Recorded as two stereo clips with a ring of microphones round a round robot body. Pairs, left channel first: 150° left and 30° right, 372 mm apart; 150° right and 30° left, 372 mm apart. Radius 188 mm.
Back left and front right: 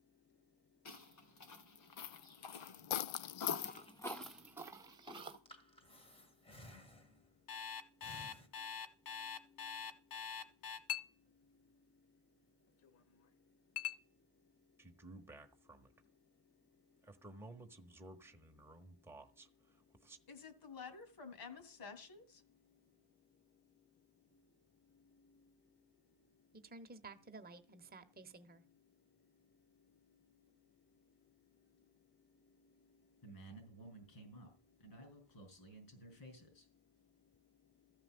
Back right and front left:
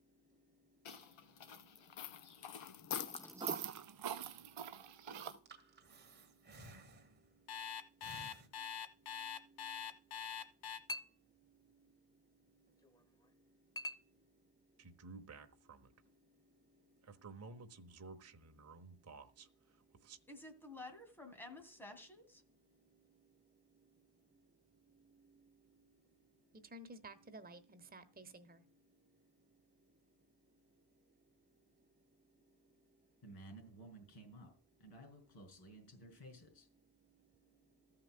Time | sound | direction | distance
0.8 | footsteps | 160° right | 3 m
5.5 | breathing | 80° left | 1.9 m
7.5 | an alarm clock | 175° right | 1.2 m
10.9 | a clink | 135° left | 0.7 m
14.8 | a man speaking | 50° left | 1.1 m
20.3 | a woman speaking | 125° left | 2.5 m
26.5 | a woman speaking | straight ahead | 1.0 m
33.2 | a man speaking | 175° right | 5.5 m